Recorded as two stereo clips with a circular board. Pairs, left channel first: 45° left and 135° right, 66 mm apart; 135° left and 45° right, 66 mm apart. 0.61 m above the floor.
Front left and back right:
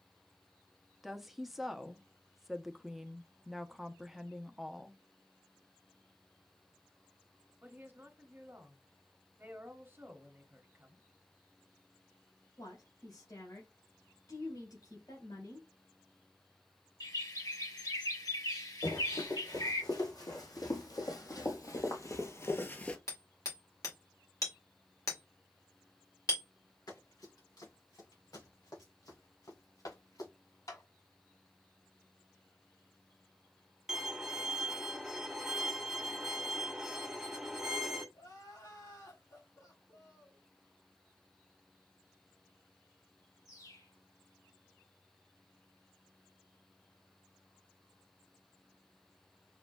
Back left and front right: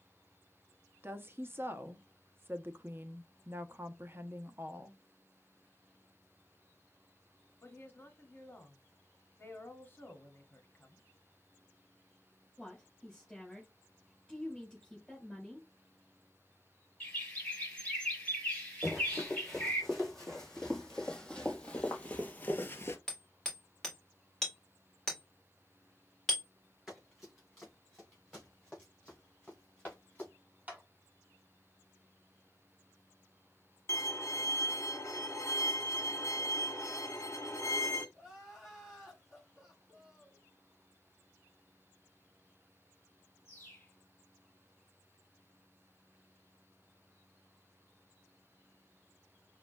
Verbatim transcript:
"Does he so?" said the queen, now comprehending all. "But he has not been here long. They are all so when they've heard it come." "What?" he stammered. "Do you mean to keep that money?"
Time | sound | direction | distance
1.0 | a woman speaking | 50° right | 0.6 m
7.6 | a woman speaking | 175° right | 1.4 m
12.6 | a woman speaking | 55° left | 3.5 m
17.0 | a bird | 65° left | 2 m
18.8 | running footsteps | 50° left | 3 m
23.1 | hammering | 55° left | 1.8 m
26.9 | running footsteps | 45° left | 4.5 m
30.7 | a clap | 25° left | 1.7 m
33.9 | a violin | 145° left | 1.0 m
38.1 | crying | 45° left | 3 m
43.5 | a bird | 70° left | 1.8 m